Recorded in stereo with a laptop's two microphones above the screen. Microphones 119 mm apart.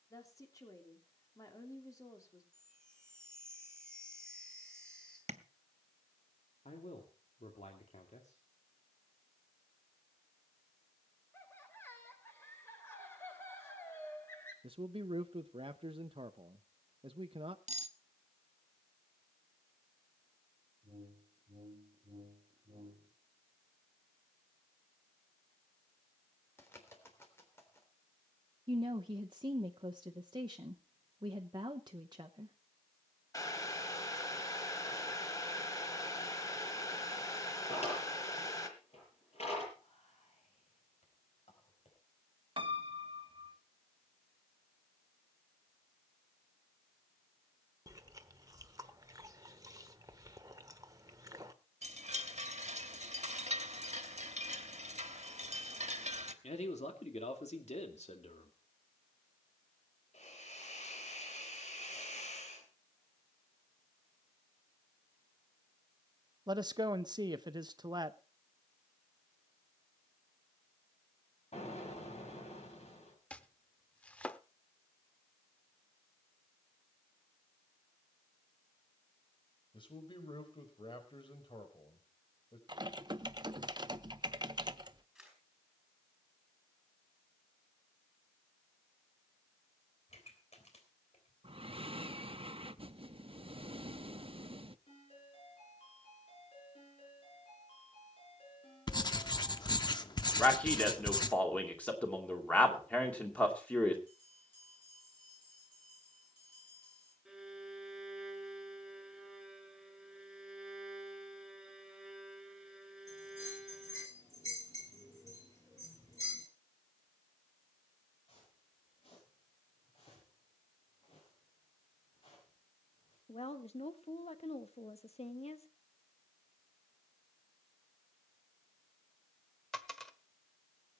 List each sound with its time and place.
0.1 s a woman speaking: 30° left (ahead or behind), 3 m
2.5 s a chime: 5° left (ahead or behind), 4 m
5.3 s tapping: 65° right (ahead or behind), 1.1 m
6.7 s a man speaking: 80° left, 2 m
11.3 s laughter: 20° left (ahead or behind), 4 m
14.6 s a man speaking: 50° right (ahead or behind), 0.7 m
17.7 s cutlery clinking: 75° right (ahead or behind), 0.9 m
20.8 s a whoosh: 65° right (ahead or behind), 1.3 m
26.6 s a bird: 20° left (ahead or behind), 4 m
28.7 s a woman speaking: 40° right (ahead or behind), 0.9 m
33.3 s boiling: 30° left (ahead or behind), 1.6 m
37.7 s a drawer: 60° left (ahead or behind), 8 m
39.8 s whispering: 65° left (ahead or behind), 5.5 m
42.6 s a piano: 45° right (ahead or behind), 1.2 m
47.9 s chewing: 30° right (ahead or behind), 1.2 m
51.8 s a chime: 70° right (ahead or behind), 1.4 m
56.4 s a man speaking: 70° left (ahead or behind), 2.5 m
60.1 s a hiss: 85° left, 3.5 m
66.5 s a man speaking: 35° right (ahead or behind), 0.7 m
71.5 s an explosion: 70° left (ahead or behind), 6 m
73.3 s chopping: 10° left (ahead or behind), 0.9 m
79.7 s a man speaking: 45° left (ahead or behind), 4 m
82.7 s typing on a keyboard: 40° right (ahead or behind), 0.5 m
85.2 s a camera shutter: centre (ahead or behind), 4.5 m
90.1 s a pop: 70° left (ahead or behind), 3.5 m
91.4 s breathing: 50° right (ahead or behind), 0.5 m
94.9 s a ringtone: 55° left (ahead or behind), 6 m
98.9 s writing: 40° left (ahead or behind), 0.6 m
100.4 s a man speaking: 10° left (ahead or behind), 2.5 m
104.1 s a bell: 50° left (ahead or behind), 8 m
107.2 s a violin: 5° right (ahead or behind), 2 m
113.1 s a bell: 25° left (ahead or behind), 7 m
118.3 s footsteps: 55° left (ahead or behind), 10 m; by 123.2 s 50° left (ahead or behind), 5 m
123.3 s a woman speaking: 65° left (ahead or behind), 1.3 m
129.7 s a dropped coin: 5° left (ahead or behind), 1.3 m